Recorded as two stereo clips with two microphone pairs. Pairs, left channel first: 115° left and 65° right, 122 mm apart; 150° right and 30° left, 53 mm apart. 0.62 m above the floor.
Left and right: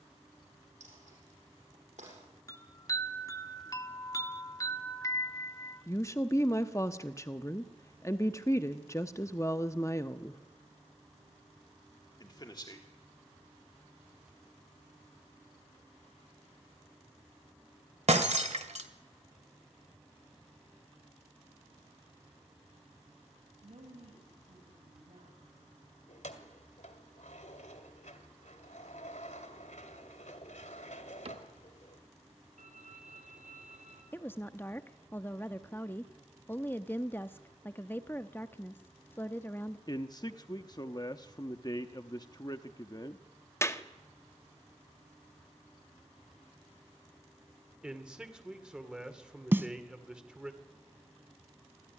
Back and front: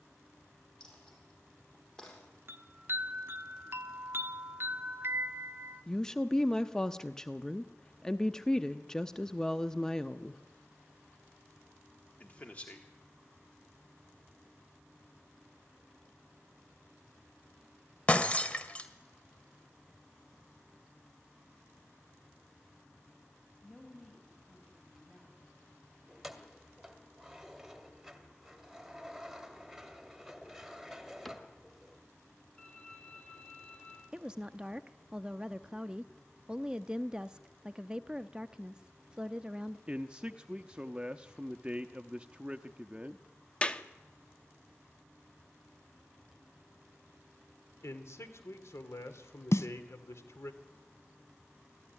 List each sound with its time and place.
0.8 s a dropped coin: 75° right, 7.5 m
2.5 s a chime: 60° left, 1.1 m
5.9 s a woman speaking: 145° left, 0.7 m
12.2 s a man speaking: 155° left, 1.6 m
18.1 s breaking glass: 90° right, 1.7 m
23.6 s a woman speaking: 80° right, 4 m
26.1 s keys jangling: 110° left, 2.0 m
31.2 s a cupboard door: 70° right, 1.2 m
32.6 s a violin: 75° right, 3.5 m
34.1 s a woman speaking: 75° left, 0.6 m
39.9 s a man speaking: 85° left, 0.7 m
43.6 s a clap: 160° left, 1.0 m
47.8 s a man speaking: 150° right, 2.5 m
49.5 s a snare drum: 135° right, 0.9 m